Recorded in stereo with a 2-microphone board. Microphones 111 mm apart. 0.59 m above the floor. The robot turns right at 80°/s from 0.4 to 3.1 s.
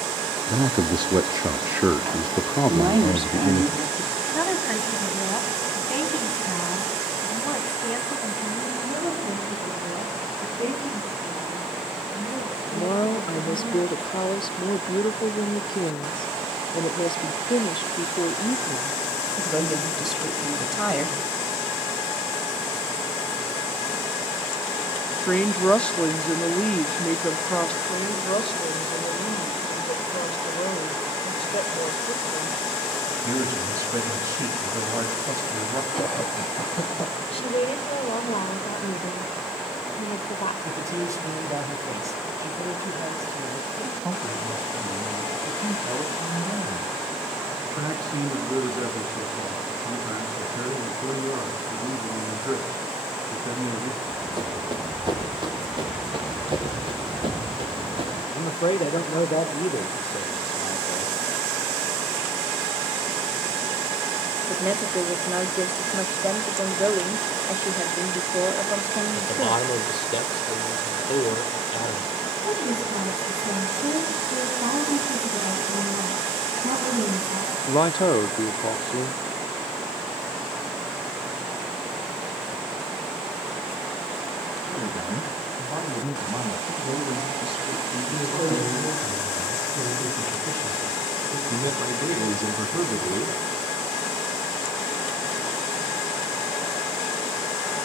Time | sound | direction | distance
0.5 | a man speaking | 130° right | 0.7 m
2.7 | a woman speaking | 135° right | 1.5 m
4.3 | a woman speaking | 10° left (ahead or behind) | 4 m
8.8 | a woman speaking | 60° right (ahead or behind) | 10 m
12.7 | a woman speaking | 45° left (ahead or behind) | 0.8 m
19.4 | a woman speaking | 5° right (ahead or behind) | 3 m
25.3 | a woman speaking | 10° left (ahead or behind) | 0.7 m
27.9 | a woman speaking | 55° left (ahead or behind) | 2.5 m
33.2 | a man speaking | 30° right (ahead or behind) | 4.5 m
35.9 | laughter | 5° left (ahead or behind) | 4 m
37.3 | a woman speaking | 60° left (ahead or behind) | 2.5 m
40.6 | a man speaking | 30° right (ahead or behind) | 4 m
43.8 | a man speaking | 20° right (ahead or behind) | 4.5 m
47.6 | a man speaking | 30° right (ahead or behind) | 4.5 m
54.0 | running footsteps | 35° right (ahead or behind) | 9.5 m
58.3 | a man speaking | 55° left (ahead or behind) | 2 m
64.5 | a woman speaking | 20° right (ahead or behind) | 1.1 m
69.2 | a man speaking | 50° left (ahead or behind) | 1.7 m
72.4 | a woman speaking | 65° right (ahead or behind) | 4.5 m
77.7 | a man speaking | 45° left (ahead or behind) | 0.7 m
84.7 | a man speaking | 30° right (ahead or behind) | 4.5 m
86.7 | a woman speaking | 55° right (ahead or behind) | 6.5 m
88.1 | a man speaking | 10° left (ahead or behind) | 6.5 m
91.5 | a man speaking | 25° right (ahead or behind) | 5.5 m